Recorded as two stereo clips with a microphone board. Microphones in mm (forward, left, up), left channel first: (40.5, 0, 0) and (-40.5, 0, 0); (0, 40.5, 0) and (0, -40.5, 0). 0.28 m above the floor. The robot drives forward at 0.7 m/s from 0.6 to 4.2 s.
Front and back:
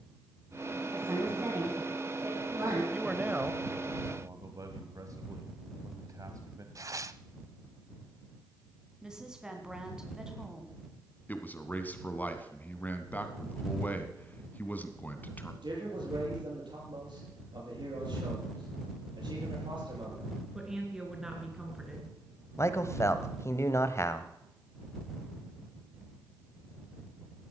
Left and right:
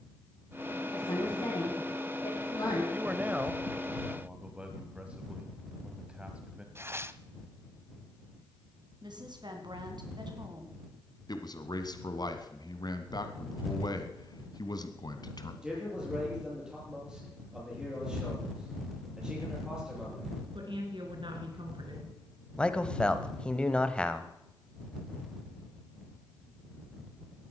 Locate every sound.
0.9 s a woman speaking: 120° left, 7.5 m; by 2.8 s 125° left, 8 m
2.9 s a man speaking: 100° right, 0.9 m; by 6.7 s 165° right, 1.3 m
6.8 s tearing paper: 145° right, 0.6 m
9.0 s a woman speaking: 100° right, 3 m
11.3 s a man speaking: 65° left, 1.9 m
15.6 s a man speaking: 170° right, 8.5 m
20.6 s a woman speaking: 100° right, 3 m
22.6 s a man speaking: 20° left, 1.3 m